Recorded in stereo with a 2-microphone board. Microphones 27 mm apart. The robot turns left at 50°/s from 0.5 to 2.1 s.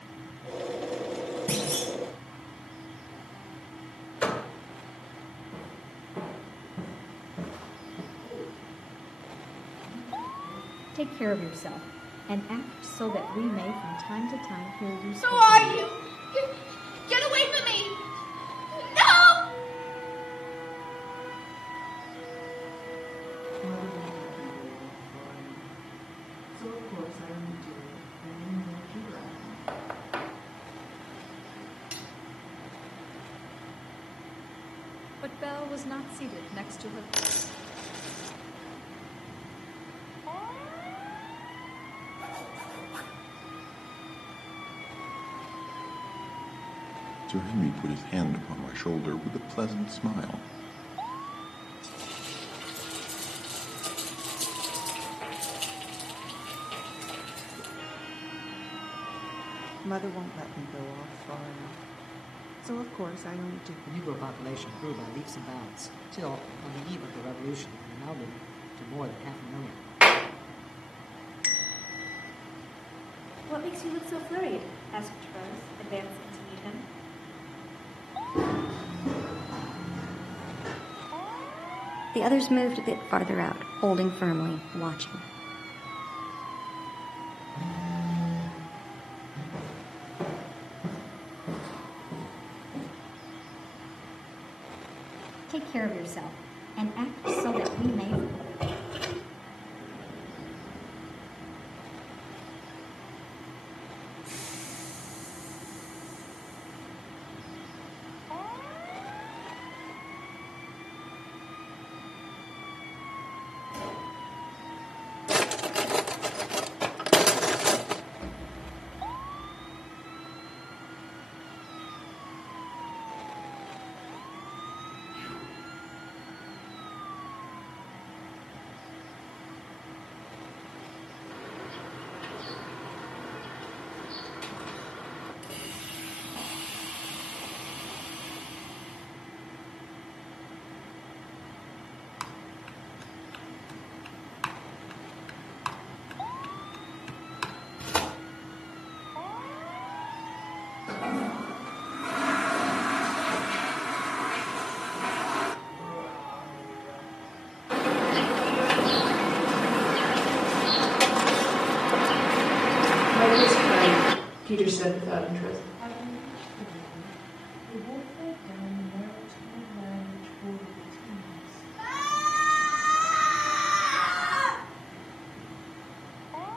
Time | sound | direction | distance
1.5 | a clunk | 80° left | 5.5 m
4.2 | a door slam | 40° left (ahead or behind) | 2.5 m
5.5 | footsteps | 70° right (ahead or behind) | 5 m
8.2 | a man speaking | centre (ahead or behind) | 6.5 m
10.9 | a woman speaking | 45° right (ahead or behind) | 1.2 m
15.2 | a shout | 50° left (ahead or behind) | 3 m
19.4 | a flute | 75° right (ahead or behind) | 5.5 m
23.6 | a woman speaking | 60° right (ahead or behind) | 8 m
29.7 | knocking | 75° right (ahead or behind) | 1.7 m
31.9 | cutlery clinking | 80° right | 1.3 m
35.2 | a woman speaking | 15° right (ahead or behind) | 1.1 m
37.1 | a dropped coin | 40° left (ahead or behind) | 0.6 m
42.2 | a zipper | 35° right (ahead or behind) | 6.5 m
47.3 | a man speaking | 25° left (ahead or behind) | 0.9 m
51.8 | frying | 15° right (ahead or behind) | 9 m
57.8 | a violin | 25° left (ahead or behind) | 2.0 m
59.8 | a woman speaking | 35° right (ahead or behind) | 0.8 m
63.9 | a man speaking | 10° right (ahead or behind) | 1.3 m
70.0 | a clap | 50° right (ahead or behind) | 1.2 m
71.4 | a bell | 50° right (ahead or behind) | 1.7 m
73.5 | a woman speaking | 20° left (ahead or behind) | 3.5 m
78.3 | running footsteps | 35° left (ahead or behind) | 2.5 m
82.2 | a woman speaking | 45° left (ahead or behind) | 0.7 m
87.5 | a phone buzzing | 75° right (ahead or behind) | 7.5 m
89.5 | footsteps | 35° right (ahead or behind) | 4 m
95.5 | a woman speaking | 30° right (ahead or behind) | 1.8 m
97.2 | writing | 45° right (ahead or behind) | 2.5 m
99.7 | an explosion | 50° left (ahead or behind) | 5.5 m
104.3 | a hiss | 5° right (ahead or behind) | 6 m
113.7 | a gunshot | 85° right | 7 m
115.3 | a drawer | 25° right (ahead or behind) | 0.5 m
118.2 | an explosion | 45° left (ahead or behind) | 1.0 m
125.1 | whispering | 35° right (ahead or behind) | 8.5 m
131.3 | a bird | 40° left (ahead or behind) | 2.5 m
135.4 | a hiss | 65° right (ahead or behind) | 4.5 m
142.2 | typing on a keyboard | 20° right (ahead or behind) | 1.5 m
147.8 | tearing paper | 45° left (ahead or behind) | 2 m
150.9 | a toilet flushing | centre (ahead or behind) | 1.2 m
155.7 | laughter | 75° right (ahead or behind) | 4 m
157.7 | a bird | 15° left (ahead or behind) | 1.5 m
163.2 | a woman speaking | 20° right (ahead or behind) | 10 m
165.8 | a woman speaking | 40° right (ahead or behind) | 7 m
171.8 | a shout | 15° right (ahead or behind) | 9 m